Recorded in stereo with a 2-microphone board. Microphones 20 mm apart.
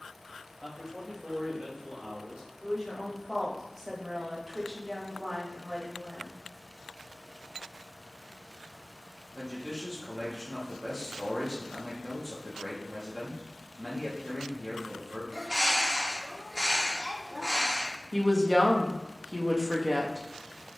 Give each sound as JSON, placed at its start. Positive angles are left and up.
{"t": 0.6, "sound": "a man speaking", "side_deg": -15, "distance_m": 1.2}
{"t": 2.6, "sound": "a woman speaking", "side_deg": 5, "distance_m": 1.1}
{"t": 9.3, "sound": "a man speaking", "side_deg": -30, "distance_m": 0.8}
{"t": 15.3, "sound": "a bird", "side_deg": -30, "distance_m": 0.7}
{"t": 18.1, "sound": "a woman speaking", "side_deg": 30, "distance_m": 0.6}